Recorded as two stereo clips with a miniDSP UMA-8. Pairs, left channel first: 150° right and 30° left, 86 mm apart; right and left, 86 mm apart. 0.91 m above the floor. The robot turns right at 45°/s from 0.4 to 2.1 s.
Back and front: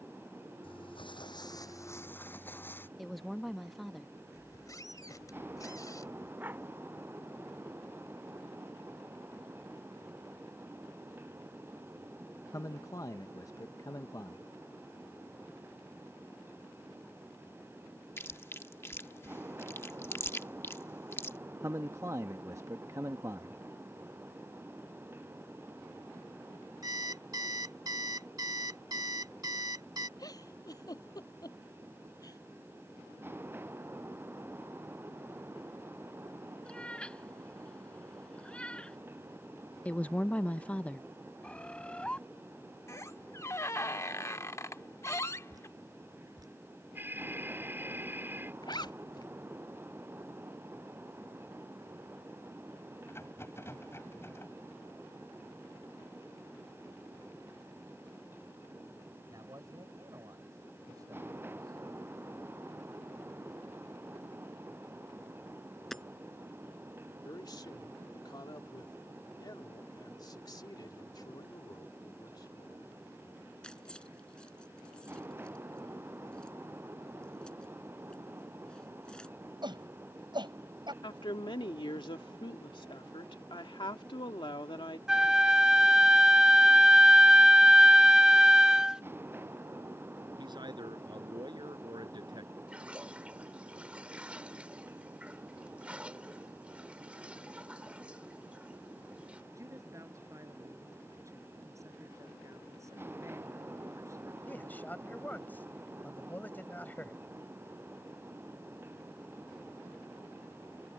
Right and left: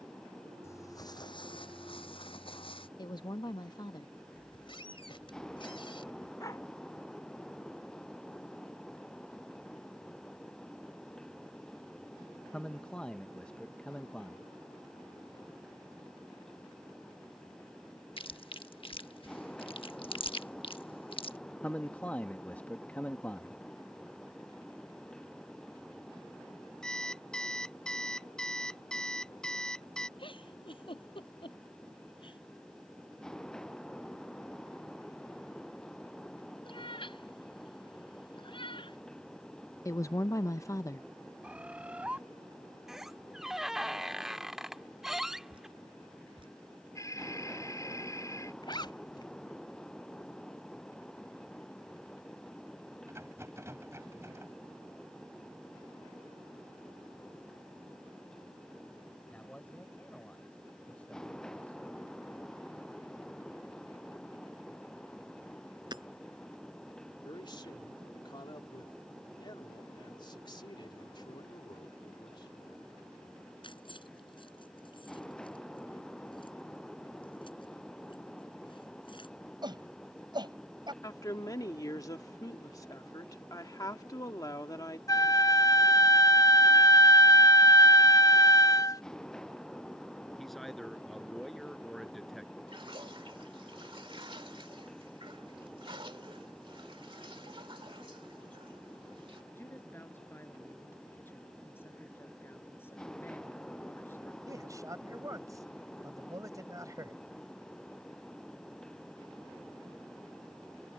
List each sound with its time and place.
0.6 s crumpling: 150° right; by 2.9 s 85° right
3.0 s a woman speaking: 60° right
4.3 s a squeak: 105° right
6.4 s a dog barking: 40° right
12.5 s a man speaking: 160° right
18.2 s chewing: 90° right
21.6 s a man speaking: 20° right
26.8 s an alarm clock: 10° right
30.2 s a giggle: 105° right
36.6 s a cat meowing: 75° right
39.9 s a woman speaking: 85° right
41.4 s a bird: 145° left
42.9 s a squeak: 170° left
45.5 s dripping: 75° left
47.0 s an alarm: 35° right
48.6 s a zipper: 120° right
53.1 s a rattle: 150° left
59.3 s a man speaking: 15° right
65.9 s hammering: 125° left
67.2 s a man speaking: 115° right
73.6 s keys jangling: 70° right
79.6 s a shout: 55° left
81.0 s a woman speaking: 135° right
85.1 s a flute: 50° right
90.4 s a man speaking: straight ahead
92.7 s a splash: 105° left
99.5 s a woman speaking: 25° right
104.5 s a man speaking: 140° left